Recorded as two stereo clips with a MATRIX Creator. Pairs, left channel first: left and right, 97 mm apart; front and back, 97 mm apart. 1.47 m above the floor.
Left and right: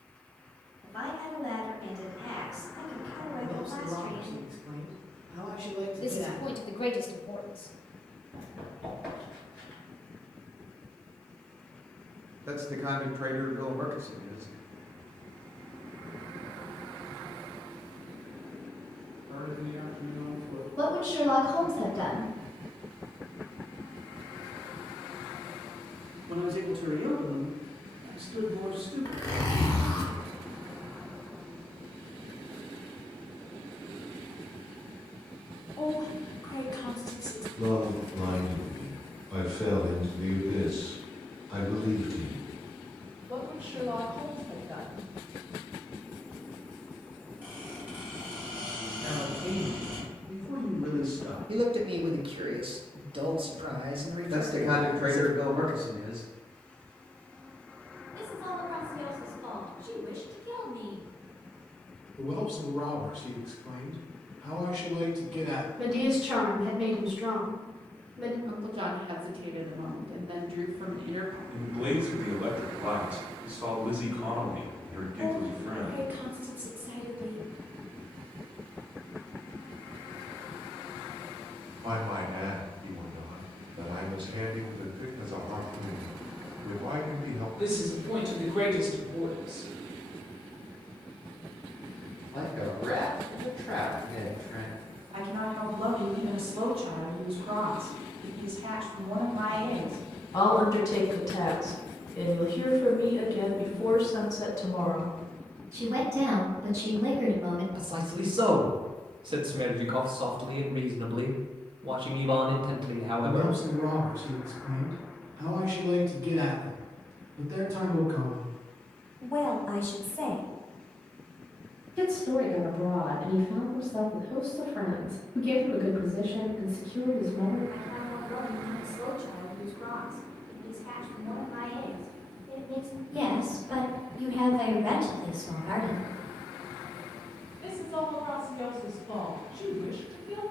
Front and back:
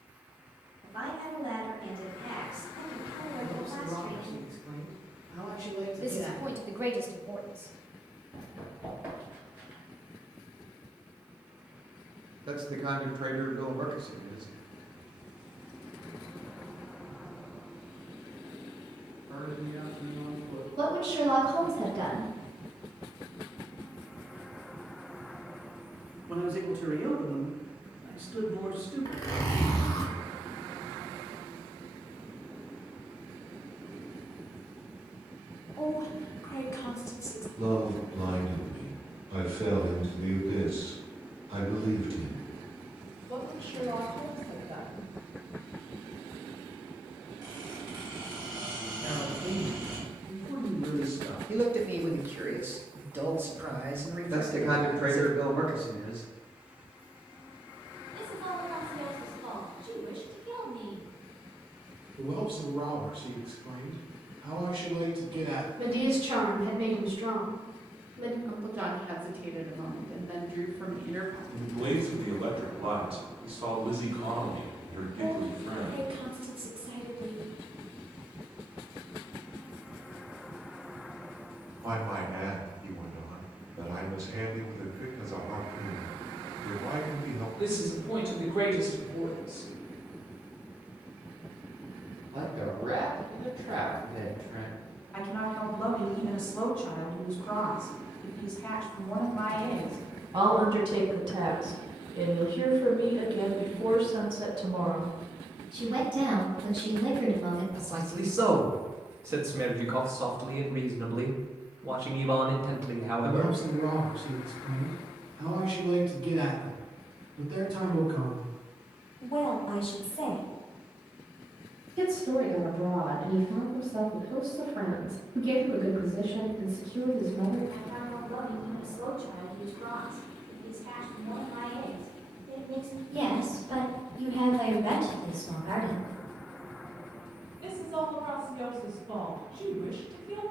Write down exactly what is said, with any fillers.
If I had a ladder and an axe, I could cut away the plastering. How would you like to This is a point of the greatest importance. That's the kind of trader Bill Murkison is. What would Sherlock Holmes have done? When I was able to reopen them, I stood more stupid. Oh, great Constance. Love blinded me. I fell into the abyss. I believed him. What would Sherlock Holmes have done? He wouldn't really stop. He looked at me with a curious, dull surprise and reflected. That's the kind of trader Bill Murkison is. This is all Graciosa's fault. She wished to kill me. Who helps the robbers, he explained. How long she waited to get at it? Medea's charm had made him strong. But Uncle John hesitated a moment and then drew from an ear pocket. In the way through the electric lights, he saw Lizzie Connolly, her giggly oh, friend. Hey, Constance excitedly. I might add, he went on, that I was handy with a quick as a harpoon. Why can we help? This is a point of the greatest importance. Like a rat in a trap, Ned Trent. I cannot help loving even a slow child who is cross. If he is hatched from one of my eggs. I'll undertake the task, and you'll hear from me again before sunset tomorrow. She went down, then she lingered a moment. Precisely so, said Smerdyakov softly and reasonably, watching Ivan intently, however. The helps the robbers, he explained. How long she waited to get at them. But their time will come. Well, I should say. His story got abroad, and he found himself with hosts of friends who gave him a good position and secured his mother. I have one loving and a slow child who's cross. He's hatched from one of my eggs. It makes yes, but you have a relatively small garden. This is all Graciosa's fault. She wished to kill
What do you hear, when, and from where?
0.8 s a woman speaking: 150° left, 1.7 m
3.4 s a man speaking: 125° right, 0.7 m
6.0 s a woman speaking: 110° left, 0.5 m
8.3 s running footsteps: 150° right, 1.6 m; by 9.8 s 135° left, 1.5 m
12.5 s a man speaking: 155° right, 0.6 m
19.3 s a man speaking: 125° right, 1.1 m
20.8 s a woman speaking: 160° left, 1.9 m
26.3 s a man speaking: 110° right, 0.9 m
29.1 s a zipper: 45° left, 0.8 m
35.8 s a woman speaking: 50° left, 0.6 m
37.6 s a man speaking: straight behind, 1.5 m
43.3 s a woman speaking: 165° right, 1.8 m
47.4 s a squeak: 160° right, 1.3 m
49.0 s a man speaking: 175° left, 1.4 m
51.5 s a man speaking: 115° right, 0.6 m
54.3 s a man speaking: 120° right, 0.9 m
58.1 s a woman speaking: 150° right, 1.2 m
62.2 s a man speaking: 155° left, 1.8 m
65.8 s a woman speaking: straight behind, 1.4 m
68.5 s a woman speaking: 110° right, 0.7 m
71.5 s a man speaking: 165° right, 1.1 m
75.2 s a woman speaking: 160° right, 0.7 m
81.8 s a man speaking: 125° right, 0.9 m
87.6 s a woman speaking: 170° right, 1.6 m
92.3 s a man speaking: 165° left, 1.9 m
95.1 s a woman speaking: 80° right, 1.2 m
100.3 s a woman speaking: 145° left, 0.9 m
105.7 s a woman speaking: 150° right, 0.8 m
107.8 s a man speaking: 120° right, 0.7 m
113.2 s a man speaking: 150° right, 1.4 m
119.2 s a woman speaking: 20° left, 0.7 m
122.0 s a woman speaking: 170° left, 1.8 m
127.7 s a woman speaking: 165° left, 0.9 m
133.1 s a woman speaking: 165° right, 1.9 m
137.6 s a woman speaking: 140° left, 1.1 m